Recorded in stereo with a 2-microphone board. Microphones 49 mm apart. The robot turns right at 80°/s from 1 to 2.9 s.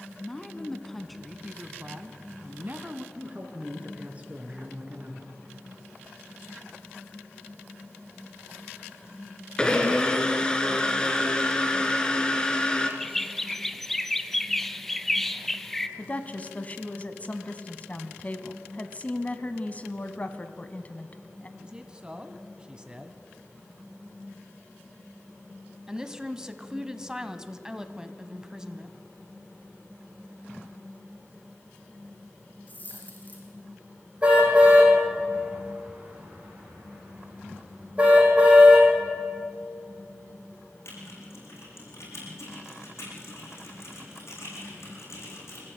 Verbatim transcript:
When I'm in the country, he replied, I never would you help me to pass through our house. The Duchess, though she was at some distance down the table, had seen that her niece and Lord Rufford were intimate. Is it so? She said. And this room's secluded silence was eloquent of imprisonment.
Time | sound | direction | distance
0.2 | a woman speaking | 170° left | 1.4 m
3.1 | a man speaking | 25° right (ahead or behind) | 3 m
9.6 | a blender | 20° left (ahead or behind) | 2 m
13.0 | a bird | 5° left (ahead or behind) | 0.8 m
16.0 | a woman speaking | 30° left (ahead or behind) | 1.3 m
21.6 | a man speaking | 20° right (ahead or behind) | 1.1 m
25.9 | a woman speaking | 10° right (ahead or behind) | 1.2 m
32.7 | a dropped coin | 35° left (ahead or behind) | 4 m
34.2 | a car horn | 25° right (ahead or behind) | 5.5 m
40.9 | typing on a keyboard | 65° left (ahead or behind) | 7 m